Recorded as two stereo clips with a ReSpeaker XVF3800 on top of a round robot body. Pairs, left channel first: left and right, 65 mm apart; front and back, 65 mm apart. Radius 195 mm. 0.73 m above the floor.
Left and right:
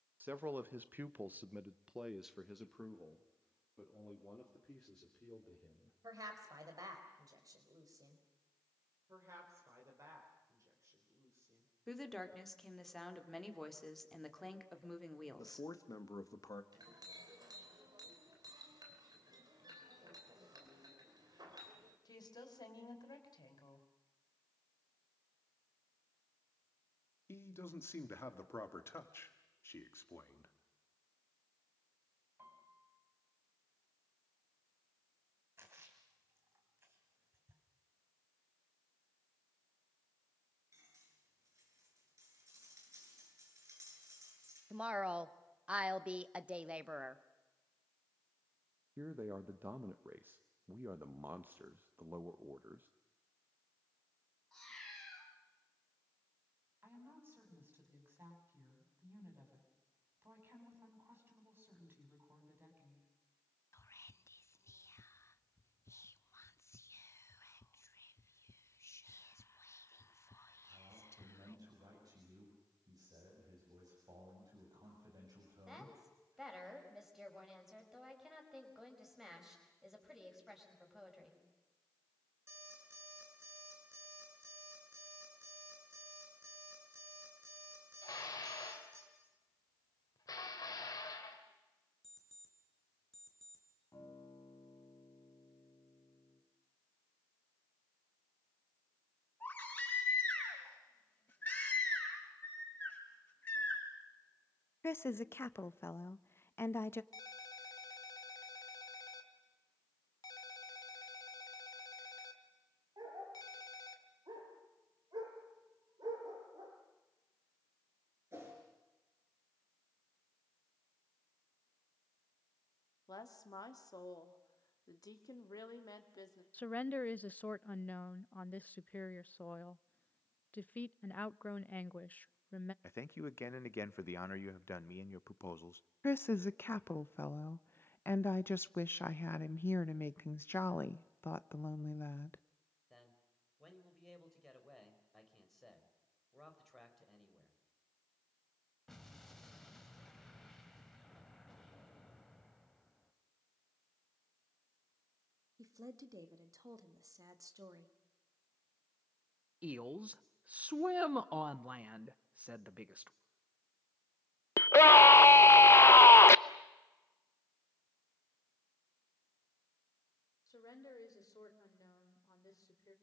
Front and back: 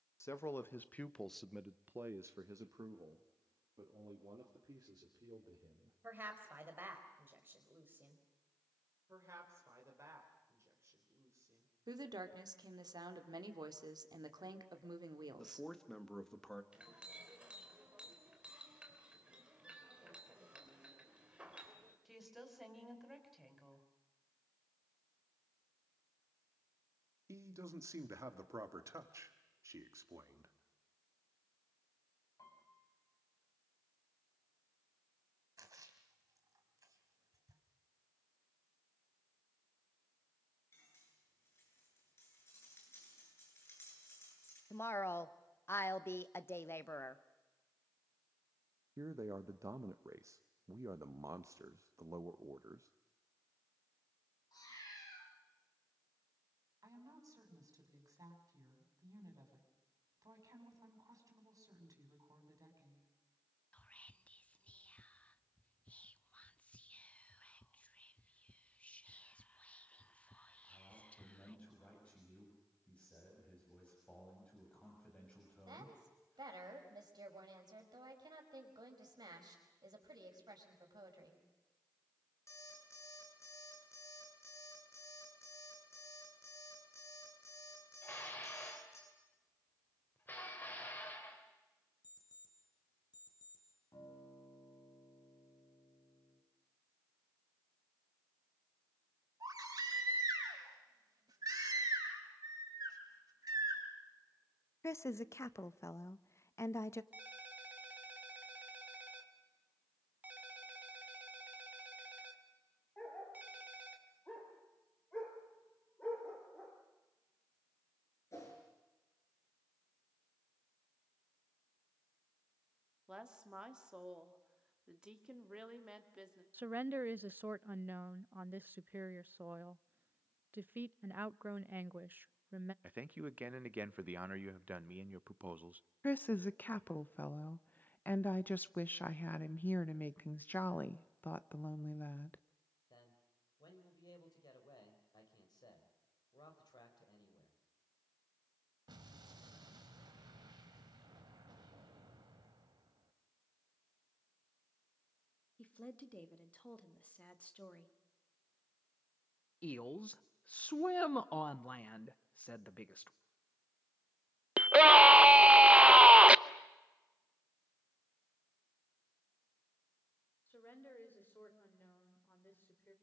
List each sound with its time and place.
0.2 s a man speaking: 35° right, 1.7 m; by 5.9 s 165° left, 4.5 m
6.0 s a woman speaking: 120° right, 4.5 m
9.1 s a woman speaking: 130° right, 4 m
11.9 s a woman speaking: 175° left, 2 m
15.4 s a man speaking: 85° left, 1.8 m
16.7 s a clink: 105° right, 3.5 m
22.1 s a woman speaking: 95° left, 4 m
27.3 s a man speaking: 140° left, 1.7 m
32.4 s a piano: 35° right, 6 m
35.6 s a splash: 145° right, 2.5 m
40.7 s cutlery clinking: 50° right, 10 m
44.7 s a woman speaking: 25° right, 1.3 m
49.0 s a man speaking: 145° right, 0.9 m
54.5 s a cat meowing: 10° left, 10 m
56.8 s a woman speaking: 145° right, 6 m
63.7 s whispering: 65° left, 0.8 m
70.6 s a man speaking: 70° right, 7 m
75.7 s a woman speaking: 175° right, 5 m
82.5 s an alarm clock: 45° right, 7.5 m
88.0 s dishes clattering: 60° left, 3 m
92.0 s an alarm clock: 5° left, 4.5 m
93.9 s a guitar: 40° left, 6 m
99.4 s a baby crying: 155° left, 5.5 m
104.8 s a woman speaking: 40° left, 0.8 m
107.1 s a ringtone: 115° left, 1.7 m
113.0 s a dog barking: 70° right, 4.5 m
118.3 s a whoosh: 40° right, 8 m
123.1 s a woman speaking: 105° left, 2.5 m
126.5 s a woman speaking: 140° left, 0.5 m
132.8 s a man speaking: 125° left, 0.6 m
136.0 s a woman speaking: 50° left, 0.7 m
142.9 s a man speaking: 5° left, 4 m
148.9 s an explosion: 175° left, 1.5 m
155.6 s a woman speaking: 65° right, 1.9 m
159.6 s a woman speaking: 45° right, 0.9 m
164.6 s a scream: 115° left, 0.9 m
170.5 s a woman speaking: 60° left, 3 m